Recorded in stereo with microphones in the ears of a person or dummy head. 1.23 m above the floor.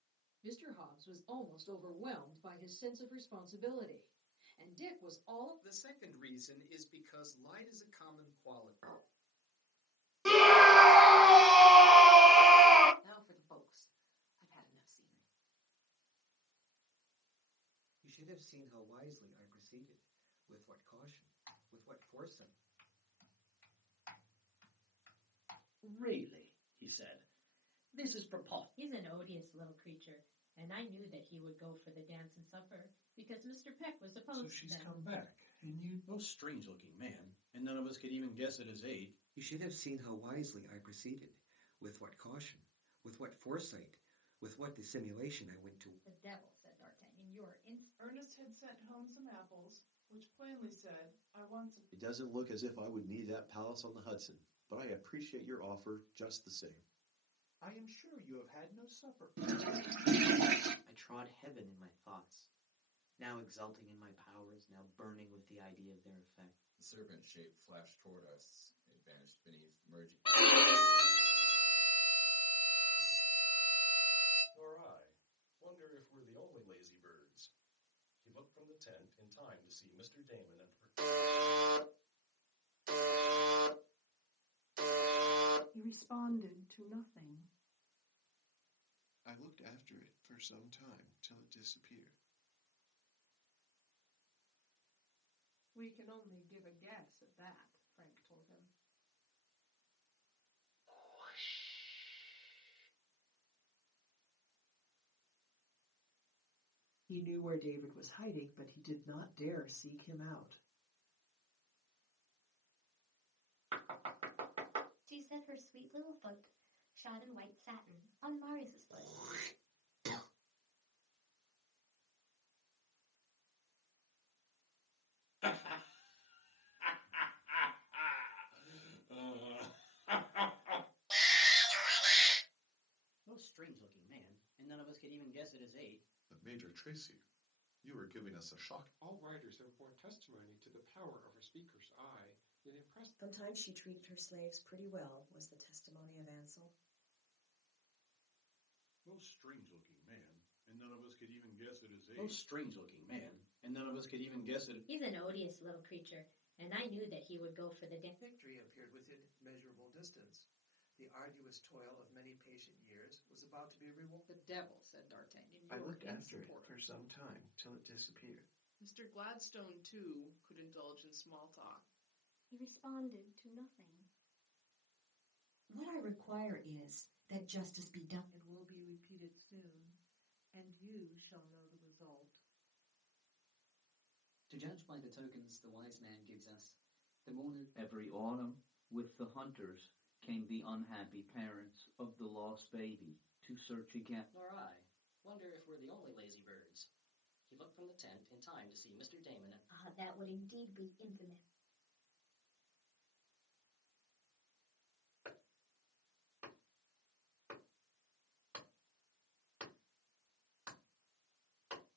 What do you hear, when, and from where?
0.4 s a woman speaking: 30° right (ahead or behind), 1.1 m
5.6 s a man speaking: 60° left (ahead or behind), 0.8 m
8.8 s a clink: 70° right (ahead or behind), 0.7 m
10.2 s a scream: centre (ahead or behind), 0.5 m
13.0 s a woman speaking: 20° left (ahead or behind), 0.9 m
18.0 s a man speaking: 65° right (ahead or behind), 0.8 m
21.5 s typing on a keyboard: 10° left (ahead or behind), 1.6 m
25.8 s a man speaking: 5° right (ahead or behind), 1.0 m
28.8 s a woman speaking: 10° right (ahead or behind), 0.9 m
34.3 s a man speaking: 35° left (ahead or behind), 1.4 m
36.1 s a man speaking: 30° left (ahead or behind), 0.6 m
39.4 s a man speaking: 55° right (ahead or behind), 0.5 m
46.0 s a woman speaking: 10° left (ahead or behind), 1.2 m
48.0 s a woman speaking: 35° right (ahead or behind), 1.1 m
51.9 s a man speaking: 25° right (ahead or behind), 0.5 m
57.6 s a man speaking: 20° left (ahead or behind), 0.8 m
59.4 s a toilet flushing: 55° right (ahead or behind), 0.5 m
60.9 s a man speaking: 5° right (ahead or behind), 1.0 m
66.8 s a man speaking: 25° right (ahead or behind), 1.7 m
70.2 s a violin: 25° left (ahead or behind), 1.6 m
74.5 s a man speaking: 25° left (ahead or behind), 1.6 m
81.0 s a buzzer: 45° right (ahead or behind), 0.7 m
85.7 s a woman speaking: 15° left (ahead or behind), 0.6 m
89.2 s a man speaking: 40° left (ahead or behind), 0.7 m
95.8 s a woman speaking: 15° left (ahead or behind), 0.8 m
100.9 s a whoosh: centre (ahead or behind), 1.4 m
107.1 s a woman speaking: 50° left (ahead or behind), 1.0 m
113.7 s knocking: 30° right (ahead or behind), 0.9 m
115.1 s a woman speaking: 40° right (ahead or behind), 1.2 m
118.9 s throat clearing: 60° right (ahead or behind), 0.7 m
125.4 s laughter: 30° left (ahead or behind), 0.7 m
131.1 s a shout: centre (ahead or behind), 0.9 m
133.3 s a man speaking: 50° left (ahead or behind), 0.6 m
136.3 s a man speaking: 5° right (ahead or behind), 0.6 m
139.0 s a man speaking: 25° right (ahead or behind), 0.7 m
143.2 s a woman speaking: 15° left (ahead or behind), 1.3 m
149.1 s a man speaking: 35° left (ahead or behind), 0.7 m
152.2 s a man speaking: 30° left (ahead or behind), 1.3 m
154.9 s a woman speaking: 35° left (ahead or behind), 0.7 m
158.2 s a man speaking: 15° left (ahead or behind), 1.2 m
164.3 s a woman speaking: 45° left (ahead or behind), 0.7 m
165.7 s a man speaking: 10° left (ahead or behind), 1.5 m
168.8 s a woman speaking: 40° left (ahead or behind), 0.6 m
172.5 s a woman speaking: 10° left (ahead or behind), 0.8 m
175.7 s a woman speaking: 60° right (ahead or behind), 0.9 m
178.3 s a woman speaking: 15° right (ahead or behind), 1.2 m
184.5 s a man speaking: 25° right (ahead or behind), 0.9 m
187.8 s a man speaking: 5° left (ahead or behind), 0.6 m
194.3 s a man speaking: 25° left (ahead or behind), 1.0 m
199.7 s a woman speaking: 25° left (ahead or behind), 1.5 m
205.2 s chopping: 15° right (ahead or behind), 1.6 m